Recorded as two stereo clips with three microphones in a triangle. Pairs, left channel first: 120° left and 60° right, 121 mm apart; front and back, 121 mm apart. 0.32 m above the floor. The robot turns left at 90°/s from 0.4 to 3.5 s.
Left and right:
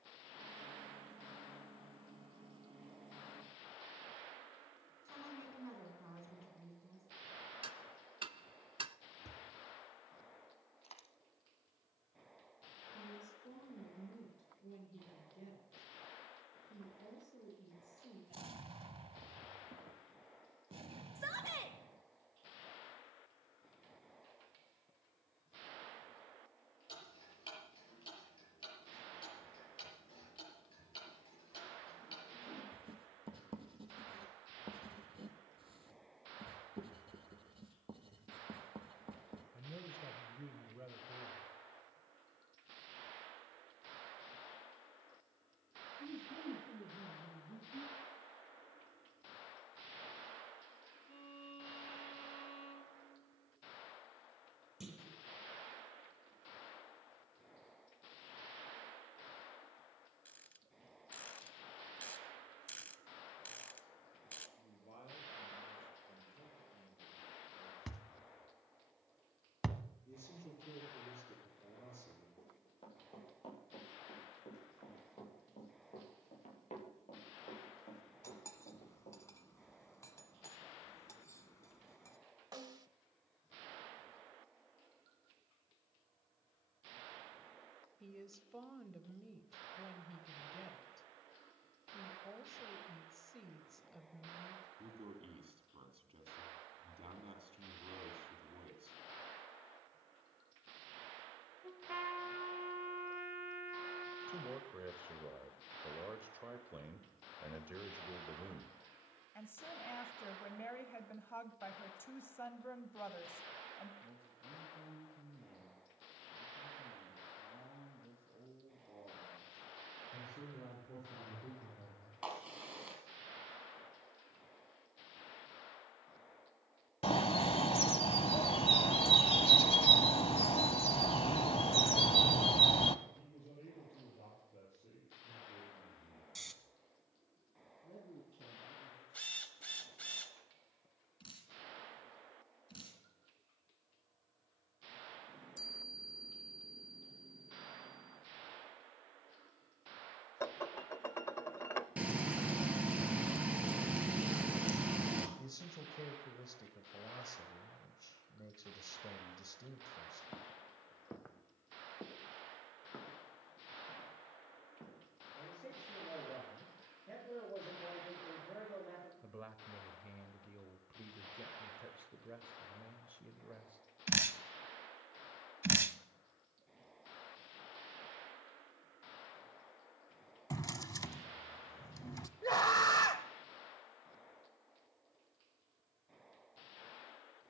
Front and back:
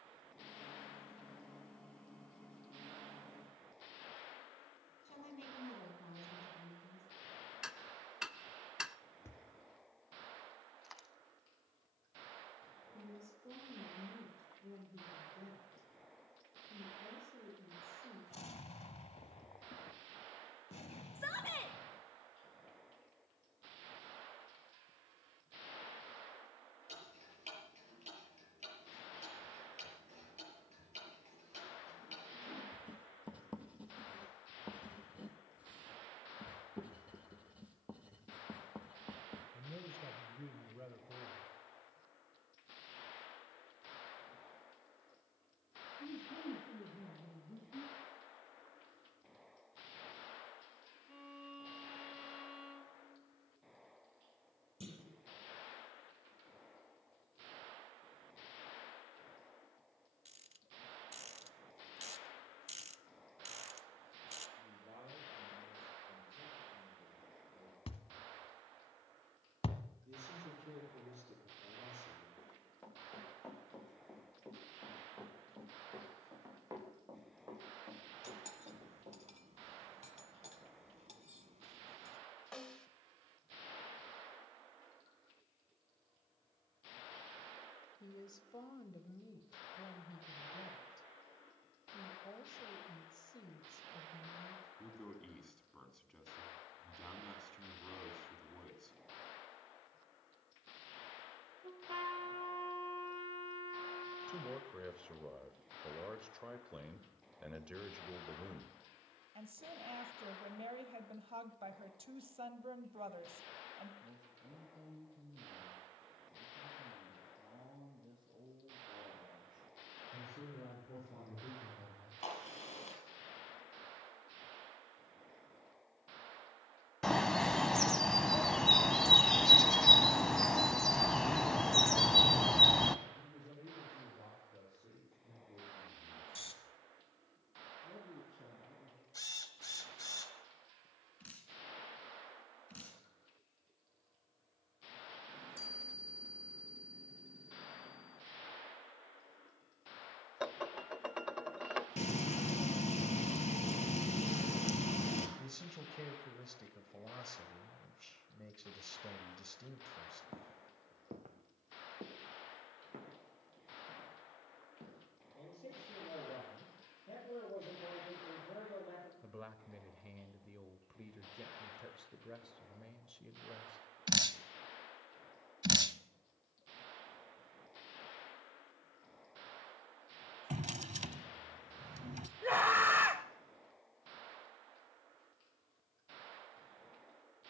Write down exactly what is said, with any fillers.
Shall I make another thousand sandwiches? He was strong at night when he could bear it. He also eats soup. Stop it! I noticed that he's reading rather thoroughly. He's going to have a week. Be wild and nice and gentle to neighbors, very gentle. The essential characteristic of philosophy He is fond of meat when he can get it. He also eats seeds of many. We go east, Bart suggested, down that string of roads through the woods. Two more crafts arrived, a large triplane and a dirigible balloon. And soon after, when Mary had been hugged by her two sunburned brothers, and what's anything to me, anything to me, on this old barge? I'm sorry I was on the paper bag. He was unable to adopt that safe and carefree view. Love you, child. The essential characteristic of philosophy, which makes it a study distinct from study. In sixteen oh one, Kepler was appointed Impergo. The black-mitted hand of the old pleader gently touched the breast of the man she addressed.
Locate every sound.
5.0 s a woman speaking: 5° left, 4 m
7.6 s ticking: 95° right, 0.5 m
9.2 s a thud: 70° right, 2.5 m
10.8 s a dropped coin: 90° left, 1.2 m
12.9 s a woman speaking: 115° left, 6 m
18.3 s an explosion: 25° right, 0.8 m
21.1 s a shout: 45° right, 1.5 m
26.9 s ticking: 165° left, 7.5 m
32.7 s writing: 100° right, 1.6 m
39.5 s a man speaking: 125° right, 1.1 m
46.0 s a man speaking: 75° left, 10 m
51.1 s a violin: 100° left, 1.4 m
54.8 s a clunk: 145° right, 6.5 m
60.2 s a rattle: 165° right, 0.6 m
64.6 s a man speaking: 110° left, 7 m
67.9 s a thud: 30° left, 1.2 m
70.0 s a man speaking: 170° right, 7.5 m
72.4 s running footsteps: 75° left, 9.5 m; by 79.2 s 140° left, 8 m
78.2 s cutlery clinking: 175° right, 1.7 m
82.5 s a snare drum: 80° right, 1.1 m
88.0 s a woman speaking: 35° left, 1.6 m
94.8 s a man speaking: 85° right, 3 m
101.6 s a trumpet: 135° right, 3 m
104.3 s a man speaking: 110° right, 1.2 m
109.3 s a woman speaking: 175° right, 1.3 m
114.0 s a man speaking: 130° right, 5.5 m
120.1 s a man speaking: 65° left, 6.5 m
122.2 s a crack: 20° left, 5.5 m
127.0 s a bird: 85° left, 0.8 m
133.1 s a man speaking: 115° left, 7.5 m
136.3 s snoring: 30° left, 1.8 m
137.8 s a man speaking: 95° left, 4 m
139.1 s a drill: 45° left, 2 m
141.2 s dripping: 80° left, 3.5 m
145.3 s a chime: 105° right, 4.5 m
150.4 s dishes clattering: 110° left, 0.6 m
152.0 s frying: 20° left, 2 m
155.4 s a man speaking: 85° left, 1.4 m
160.3 s footsteps: 160° right, 0.6 m; by 165.9 s 170° right, 6.5 m
165.3 s a man speaking: 40° left, 7.5 m
169.2 s a man speaking: 110° right, 1.1 m
174.1 s dripping: 130° right, 0.6 m
180.5 s a drawer: straight behind, 0.6 m
182.4 s a scream: 125° left, 1.1 m